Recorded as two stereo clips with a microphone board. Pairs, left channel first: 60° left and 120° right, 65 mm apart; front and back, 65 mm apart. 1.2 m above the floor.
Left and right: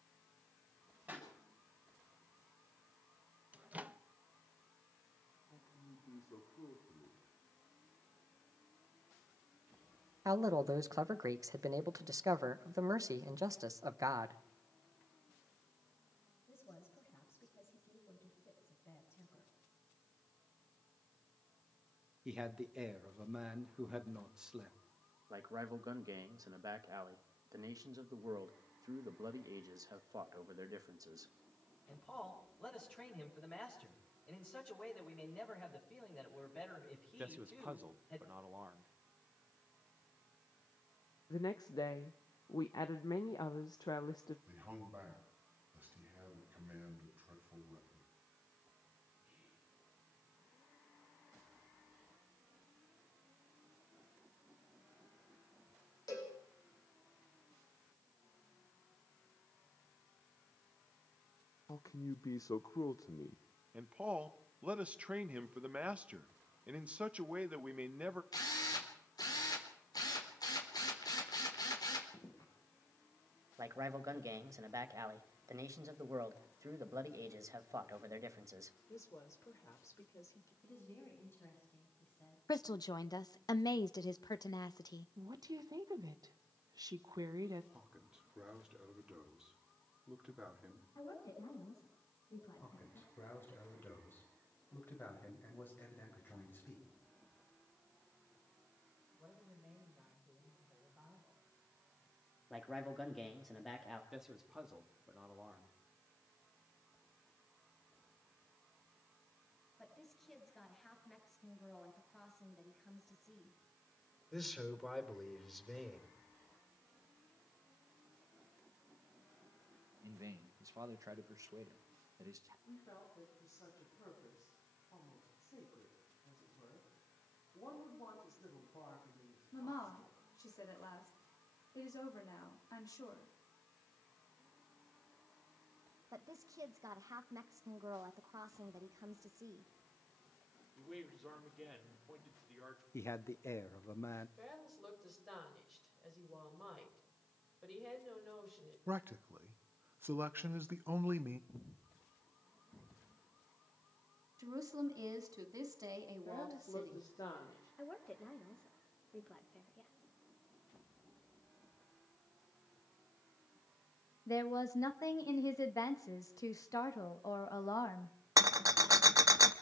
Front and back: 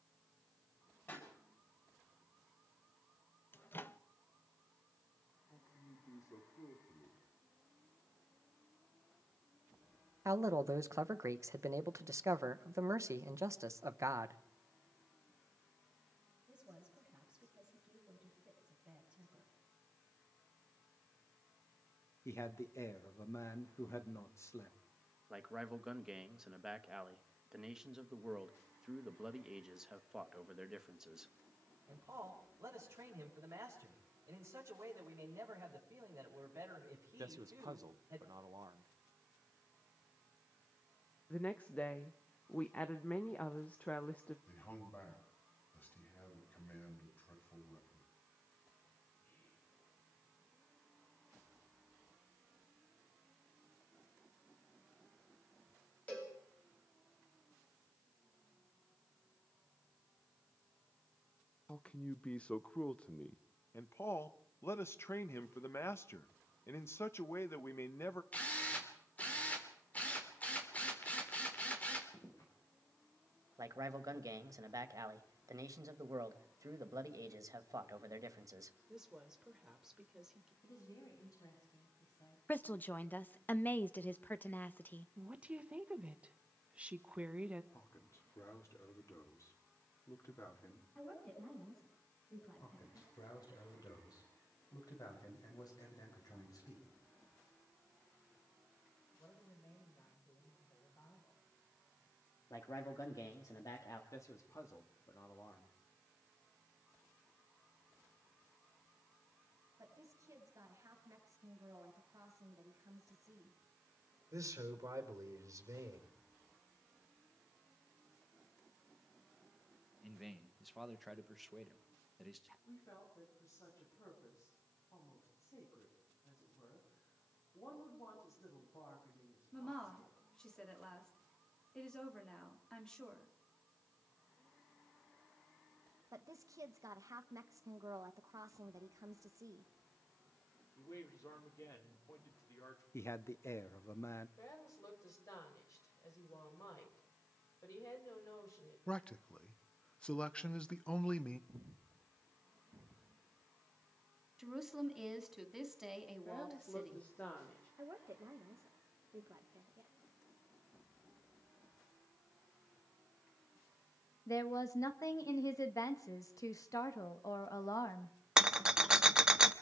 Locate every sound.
1.1 s a pop: 55° right, 9 m
3.5 s a microwave: 55° right, 0.6 m
5.5 s a man speaking: 30° left, 3 m
10.2 s a man speaking: 145° right, 1.0 m
16.5 s a woman speaking: 105° left, 7 m
22.2 s a man speaking: 40° right, 1.5 m
25.3 s a man speaking: 100° right, 1.5 m
31.9 s a man speaking: 130° left, 6 m
37.2 s a man speaking: 175° left, 1.0 m
41.3 s a woman speaking: 65° left, 0.7 m
44.5 s a man speaking: 55° right, 7.5 m
49.2 s whispering: 50° right, 5.5 m
56.1 s a cowbell: 65° left, 9 m
61.7 s a man speaking: 70° left, 0.8 m
63.7 s a man speaking: 50° right, 1.1 m
68.3 s a drill: 65° left, 4 m
72.1 s footsteps: 35° left, 8 m
73.6 s a man speaking: 155° right, 1.7 m
78.9 s a woman speaking: 100° left, 3.5 m
80.6 s a woman speaking: 10° left, 8 m
82.5 s a woman speaking: 60° left, 1.0 m
85.2 s a woman speaking: 110° right, 1.1 m
87.7 s a man speaking: 40° right, 3.5 m
91.0 s a woman speaking: 65° left, 10 m
92.6 s a man speaking: 5° left, 7 m
99.2 s a woman speaking: 30° right, 7.5 m
102.5 s a man speaking: 30° right, 2.0 m
104.1 s a man speaking: 35° right, 1.9 m
109.8 s a woman speaking: 145° left, 6 m
114.3 s a man speaking: 145° left, 4.5 m
120.0 s a man speaking: 90° right, 1.4 m
122.7 s a woman speaking: 35° left, 7 m
129.5 s a woman speaking: 80° left, 3.5 m
136.1 s a woman speaking: 150° right, 1.1 m
140.8 s a man speaking: 30° right, 4 m
142.9 s a man speaking: 30° left, 0.7 m
144.4 s a woman speaking: 30° right, 6.5 m
148.9 s a man speaking: 70° right, 0.9 m
151.5 s breathing: 135° left, 1.3 m
154.4 s a woman speaking: 95° right, 2.5 m
156.2 s a woman speaking: 65° left, 2 m
157.8 s a woman speaking: 135° left, 3 m
164.3 s a woman speaking: 30° left, 1.3 m
168.4 s a rattle: 100° right, 0.9 m